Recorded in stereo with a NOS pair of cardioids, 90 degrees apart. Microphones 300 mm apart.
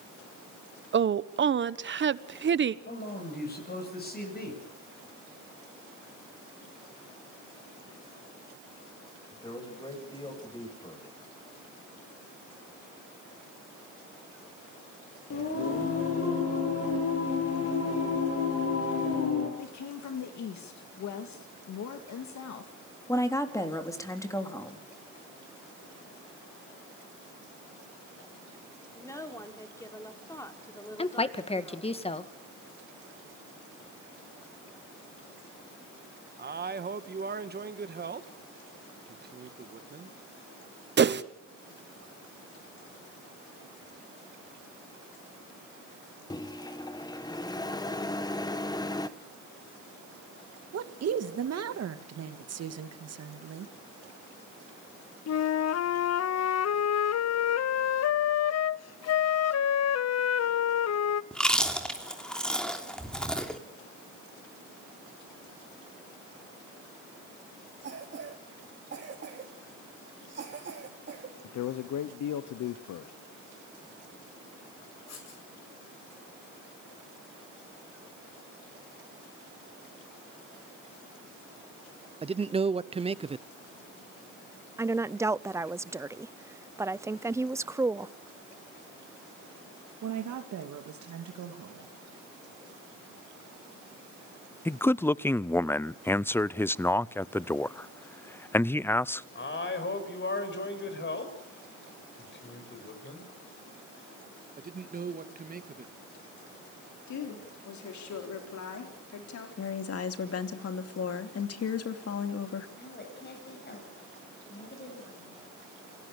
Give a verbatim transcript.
Oh, Aunt, have pity. How long do you suppose this sea to be? There is a great deal to be further. It came from the east, west, north, and south. When I got better, it was time to go home. No one had given a thought to the little I'm quite prepared to do so. I hope you are enjoying good health, continued the woodman. What is the matter? Demanded Susan concernedly. There was a great deal to do first. I didn't know what to make of it. I do not doubt that I was dirty, but I think that he was cruel. When I got there, it was time to go home. A good-looking woman answered his knock at the door, and he asked, I hope you are enjoying good health, continued the woodman. I didn't know what to make of it. Good, was her short reply. Her tone. Mary's eyes were bent upon the floor, and tears were falling over her.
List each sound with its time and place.
0.9 s a woman speaking: 40° right, 1.1 m
2.9 s a man speaking: 30° left, 8 m
9.3 s a man speaking: 15° left, 9.5 m
15.3 s singing: 45° left, 8.5 m
19.6 s a woman speaking: 60° left, 2.5 m
23.1 s a woman speaking: 10° left, 3.5 m
28.9 s a woman speaking: 10° left, 4 m
31.0 s a woman speaking: 20° left, 2 m
36.4 s a man speaking: 30° right, 1.6 m
41.0 s a whoosh: 35° right, 1.1 m
46.3 s a microwave: 15° left, 1.2 m
50.7 s a woman speaking: 50° right, 2 m
55.3 s a flute: 55° left, 0.9 m
61.3 s chewing: straight ahead, 3 m
67.8 s a cough: 35° right, 4 m
71.4 s a man speaking: 70° left, 1.2 m
75.1 s writing: 55° left, 6.5 m
82.2 s a man speaking: 20° right, 0.7 m
84.8 s a woman speaking: 10° right, 0.7 m
90.0 s a woman speaking: 60° right, 2.5 m
94.7 s a man speaking: 5° left, 0.6 m
99.3 s a man speaking: 35° left, 7 m
104.6 s a man speaking: 30° right, 1.9 m
107.1 s a woman speaking: 60° left, 5 m
109.6 s a woman speaking: 50° left, 2.5 m
112.8 s a woman speaking: 30° left, 9 m